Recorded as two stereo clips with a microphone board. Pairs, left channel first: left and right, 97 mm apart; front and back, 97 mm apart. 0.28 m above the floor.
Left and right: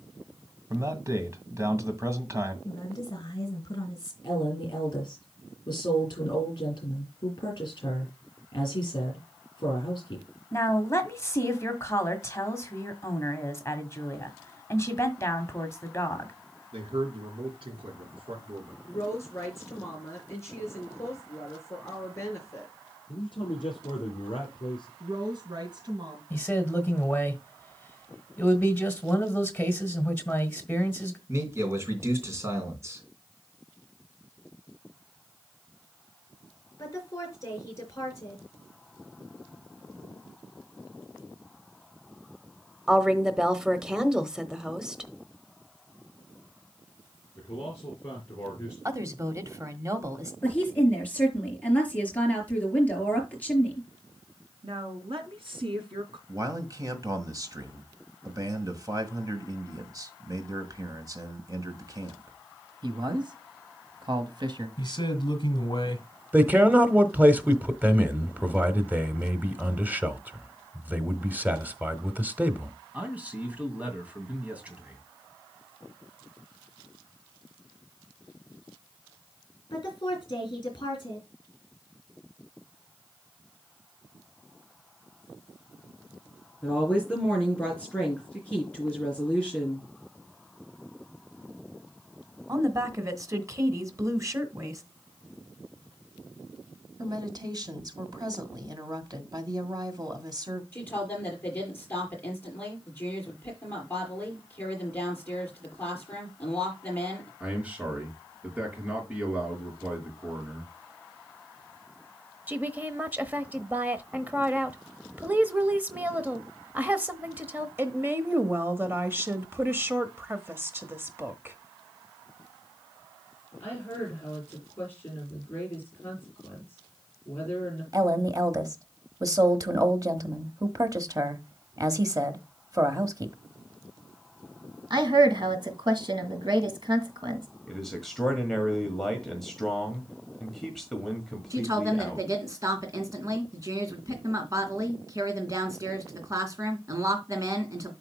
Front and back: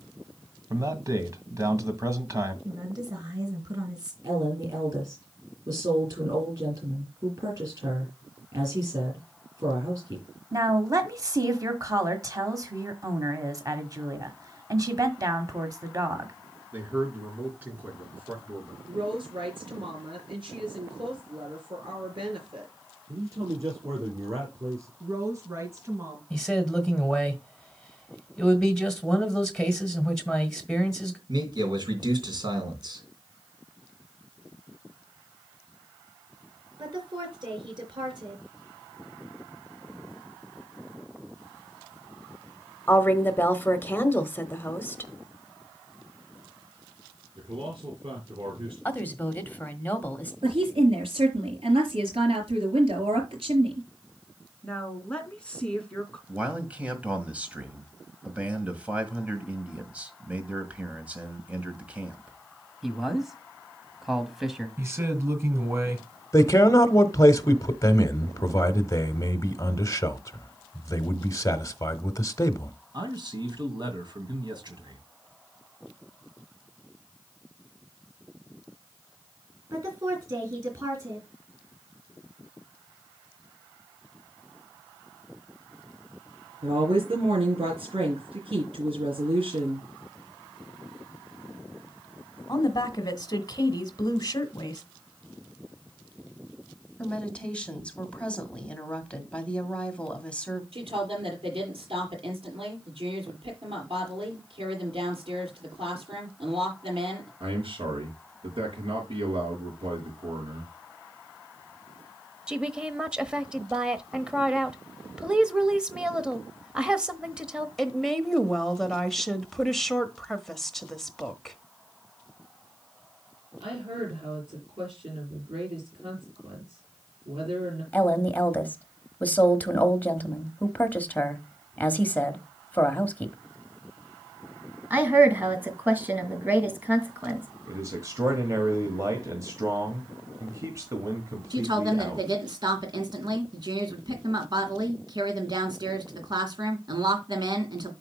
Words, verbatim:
From that date down to the present time, he rubbed his eyes and put on his... Ellen, the eldest, was sold to an old gentleman who purchased her, as he said, for a housekeeper. Now let me see if your collar tells who your owner is, added Julia, and she bent down towards the dog. They heard the remote tinkling of the front door. Rose writes to Mama, and she is enclosed a letter for our benefit. Can you tell me just where the Murat place? Rose writes to Mom. He said, looking away, it would be just one of those cases in which my experiences... Mitya was reduced to silence. But the fourth day he departed. I'll ring the bell for a candle, said the host. The colossal fact of our history. Others voted for a noble. But he's in there, certainly, unless he has gone out through the window or up the chimney. Now, let me see if you're... While encamped on this stream, a band of five hundred Indians made their appearance and entered the camp. He was? Called Fisher. He said, looking away. They care not what place we put them in, provided they may be under shelter. They would be satisfied with the stable. I received a letter from him yesterday. But the fourth day he departed. But always the morning brought strength to keep to his resolution. On the back of it stood Katie's blue shirtwaist. Her meditations were presently interrupted by the arrival of a servant. She told them that if they didn't stop it instantly, the juniors would pick them up bodily, carry them downstairs to the classroom, and lock them in. I am sorry, but that cannot be allowed, replied the coroner. She became much affected by it and cried out, "Please release me a little. I have something to tell." It may be well that I should put a short preface to this book. I heard how it's a question of the greatest consequence, whether or not... Ellen, the eldest, was sold to an old gentleman who purchased her, as he said, for a housekeeper. I heard how it's a question of the greatest consequence. It is extraordinarily light and strong, and keeps the wind completely She told them out. That if they didn't stop it instantly, the juniors would pick them up bodily, carry them downstairs to the classroom, and lock them in until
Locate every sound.
0.7 s a man speaking: 135° right, 1.8 m
2.6 s a woman speaking: 135° left, 3.5 m
4.2 s a woman speaking: 135° left, 6.5 m
10.5 s a woman speaking: 140° left, 1.6 m
16.7 s a man speaking: 110° right, 3 m
18.9 s a woman speaking: 150° left, 4.5 m
23.1 s a man speaking: 125° left, 6.5 m
25.0 s a woman speaking: 120° right, 2.5 m
26.3 s a man speaking: 70° left, 1.5 m
31.3 s a man speaking: 145° right, 3 m
36.8 s a woman speaking: 145° left, 4 m
42.9 s a woman speaking: 15° right, 1.1 m
47.4 s a man speaking: 150° left, 3.5 m
48.9 s a woman speaking: 60° right, 1.4 m
50.4 s a woman speaking: 165° left, 4.5 m
54.6 s a woman speaking: 80° right, 3 m
56.3 s a man speaking: 110° right, 1.8 m
62.8 s a man speaking: 95° right, 1.5 m
64.8 s a man speaking: 120° left, 1.9 m
66.3 s a man speaking: 30° right, 1.1 m
72.9 s a man speaking: 160° right, 2.5 m
79.7 s a woman speaking: 130° left, 5.5 m
86.6 s a woman speaking: 170° left, 3 m
92.5 s a woman speaking: 40° right, 1.6 m
97.0 s a woman speaking: 75° right, 2.0 m
100.7 s a woman speaking: 160° left, 5.5 m
107.4 s a man speaking: 170° right, 3 m
112.5 s a woman speaking: 115° right, 0.9 m
117.8 s a woman speaking: 80° right, 1.0 m
123.6 s a woman speaking: 160° left, 6.5 m
127.9 s a woman speaking: 65° right, 1.1 m
134.9 s a woman speaking: 115° right, 2.0 m
137.7 s a man speaking: 175° left, 1.5 m
141.5 s a woman speaking: 140° right, 2.5 m